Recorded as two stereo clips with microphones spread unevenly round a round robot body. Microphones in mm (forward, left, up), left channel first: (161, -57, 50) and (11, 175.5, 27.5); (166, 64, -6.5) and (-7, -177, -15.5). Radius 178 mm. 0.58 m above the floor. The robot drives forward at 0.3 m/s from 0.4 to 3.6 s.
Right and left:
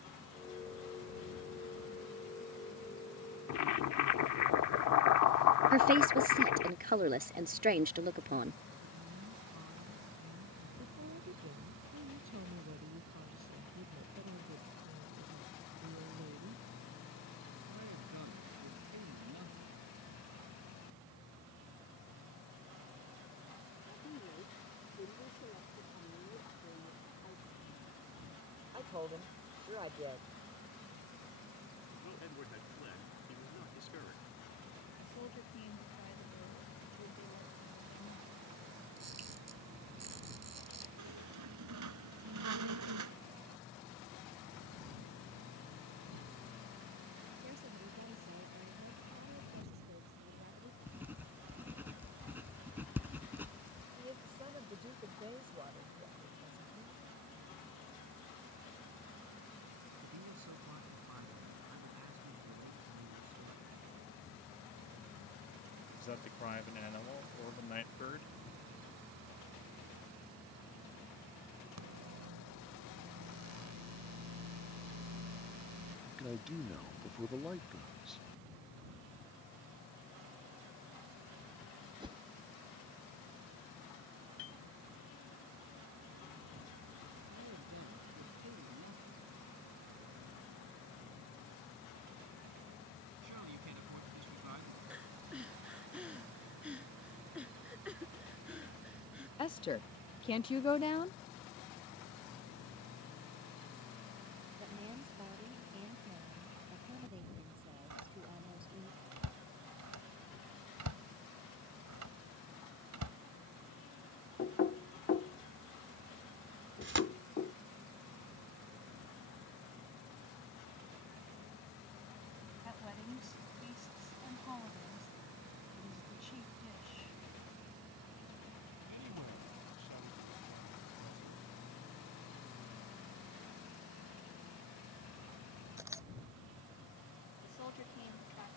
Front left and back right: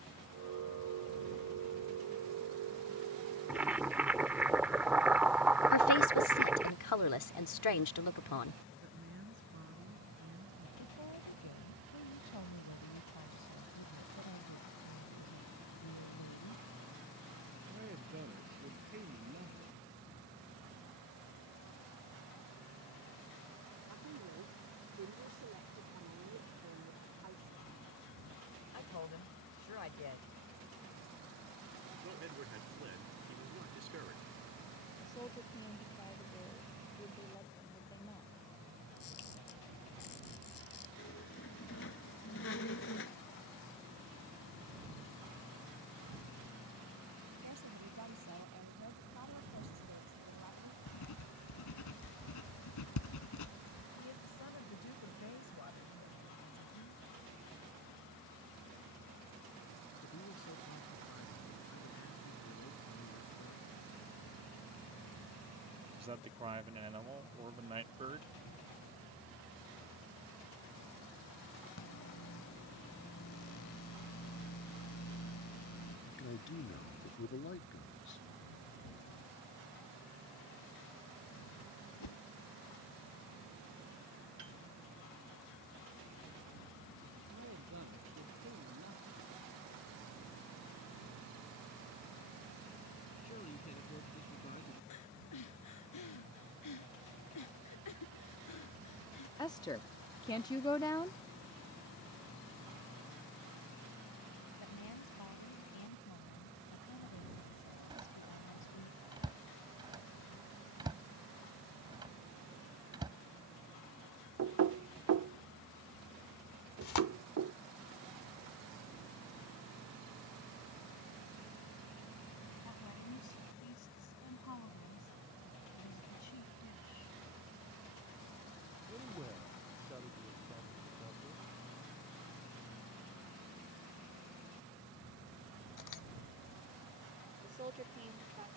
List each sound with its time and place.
3.5 s boiling: 40° right
5.7 s a woman speaking: 70° left
8.8 s a woman speaking: 175° left
10.8 s a woman speaking: 80° left
17.7 s a man speaking: 170° left
23.9 s a woman speaking: 115° right
28.7 s a man speaking: 50° left
31.9 s a man speaking: 90° right
35.0 s a woman speaking: 25° right
39.0 s a camera shutter: 95° left
41.0 s a squeak: 105° left
47.4 s a woman speaking: 175° right
50.9 s writing: 40° left
54.0 s a woman speaking: 50° left
60.0 s a man speaking: 110° left
66.0 s a man speaking: 85° right
71.8 s a microwave: 105° left
76.1 s a man speaking: 40° left
82.0 s a whoosh: 50° left
84.4 s a piano: 105° right
87.3 s a man speaking: 175° left
93.2 s a man speaking: 125° left
94.9 s breathing: 35° left
99.4 s a woman speaking: 5° right
104.6 s a woman speaking: 50° left
107.9 s a door slam: 155° left
114.4 s knocking: 110° right
116.8 s tearing paper: 85° left
122.6 s a woman speaking: 30° left
128.9 s a man speaking: 150° left
135.8 s a camera shutter: 45° left
137.4 s a woman speaking: 65° right